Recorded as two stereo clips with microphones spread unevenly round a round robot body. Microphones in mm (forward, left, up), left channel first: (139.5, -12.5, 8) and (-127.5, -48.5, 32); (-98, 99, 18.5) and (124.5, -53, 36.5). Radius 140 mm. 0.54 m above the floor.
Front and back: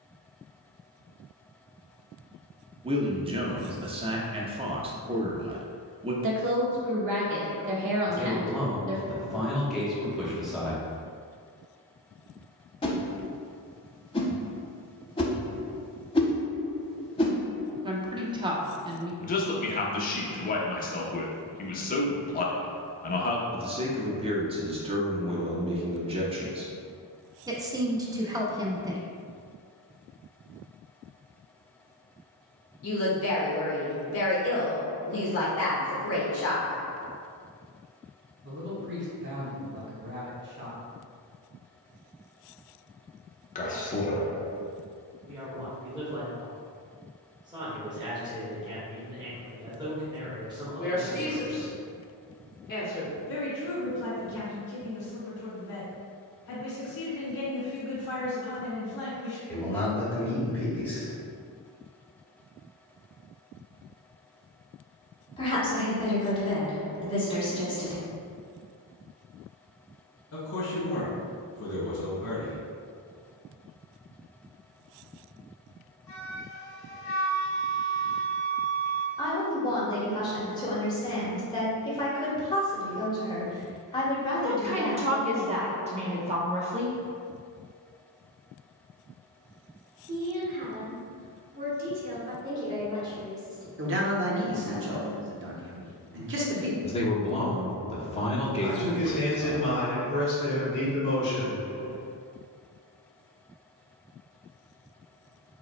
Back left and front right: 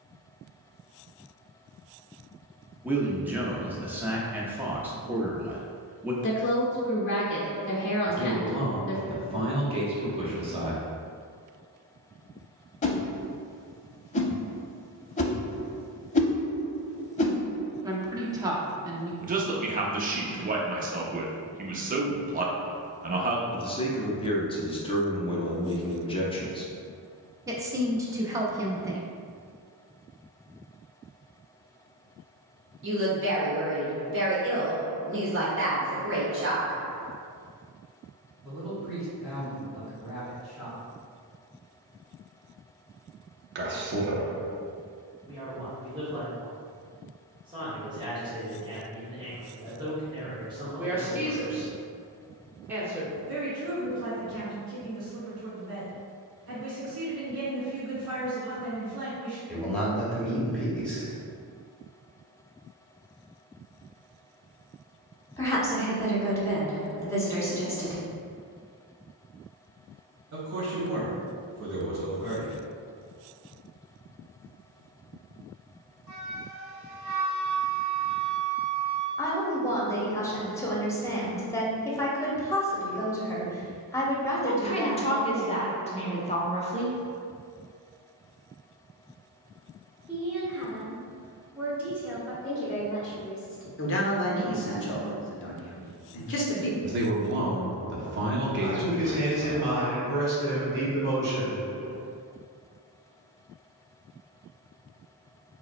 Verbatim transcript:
William Jones, the Sac and Fox porter pilot. When Their clothes were ragged, their hair they were unkempt. blown Their and the final gates were pushed aside. I'm pretty tough, and we Just let me have the sheet to wipe myself with. He was so bloody. And I had For the sake of appearances, Durham went on making objections. It seemed to help him think. You look very worried, very ill. News like that is a great shock. The little priest pounded like a rabbit shot. Cazona. We are one. We live like one. Sonya was agitated again, even angry, as though to narrate some We are unpleasant story. Caesars. Answer. Very true, replied the captain, kicking the slipper toward the bed. Had we succeeded in getting a few good fires upon them in flank, we should... We will not let them eat in peace. Perhaps I had better go to bed, the visitor suggested. Of course you weren't, for there was no guardian. I only want Lady Pasha to understand that if I could possibly go to her, I would rather what do that. What kind of talk is that? demanded Thom roughly. Feeding and Khan were detailed by... Thank you very much for your assistance. Go down on thy knees, Sancho, said D'Artagnan, and kiss the feet. As they were blown, the final gates I took his hands aside. in mine and caressed him with deep emotion.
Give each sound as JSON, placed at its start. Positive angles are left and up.
{"t": 2.8, "sound": "a man speaking", "azimuth_deg": -120, "distance_m": 0.6}
{"t": 6.2, "sound": "a woman speaking", "azimuth_deg": -175, "distance_m": 1.2}
{"t": 8.1, "sound": "a man speaking", "azimuth_deg": -70, "distance_m": 1.1}
{"t": 12.8, "sound": "a whoosh", "azimuth_deg": 80, "distance_m": 0.6}
{"t": 17.8, "sound": "a woman speaking", "azimuth_deg": -105, "distance_m": 0.7}
{"t": 19.2, "sound": "a man speaking", "azimuth_deg": 5, "distance_m": 0.7}
{"t": 23.5, "sound": "a man speaking", "azimuth_deg": 140, "distance_m": 0.6}
{"t": 27.5, "sound": "a woman speaking", "azimuth_deg": -105, "distance_m": 0.6}
{"t": 32.8, "sound": "a woman speaking", "azimuth_deg": 0, "distance_m": 1.4}
{"t": 38.4, "sound": "a man speaking", "azimuth_deg": -125, "distance_m": 1.8}
{"t": 43.5, "sound": "a man speaking", "azimuth_deg": -20, "distance_m": 0.7}
{"t": 45.3, "sound": "a man speaking", "azimuth_deg": -100, "distance_m": 1.2}
{"t": 50.8, "sound": "a woman speaking", "azimuth_deg": 50, "distance_m": 1.3}
{"t": 53.3, "sound": "a woman speaking", "azimuth_deg": -15, "distance_m": 1.7}
{"t": 59.5, "sound": "a man speaking", "azimuth_deg": 70, "distance_m": 1.4}
{"t": 65.4, "sound": "a woman speaking", "azimuth_deg": 70, "distance_m": 1.4}
{"t": 70.3, "sound": "a man speaking", "azimuth_deg": -10, "distance_m": 1.7}
{"t": 76.1, "sound": "a flute", "azimuth_deg": -10, "distance_m": 0.8}
{"t": 79.2, "sound": "a woman speaking", "azimuth_deg": 75, "distance_m": 1.0}
{"t": 84.4, "sound": "a woman speaking", "azimuth_deg": 140, "distance_m": 0.8}
{"t": 90.1, "sound": "a woman speaking", "azimuth_deg": -120, "distance_m": 1.2}
{"t": 92.4, "sound": "a woman speaking", "azimuth_deg": 110, "distance_m": 0.9}
{"t": 93.8, "sound": "a man speaking", "azimuth_deg": 155, "distance_m": 0.9}
{"t": 96.8, "sound": "a man speaking", "azimuth_deg": -30, "distance_m": 0.9}
{"t": 98.6, "sound": "a man speaking", "azimuth_deg": 45, "distance_m": 1.7}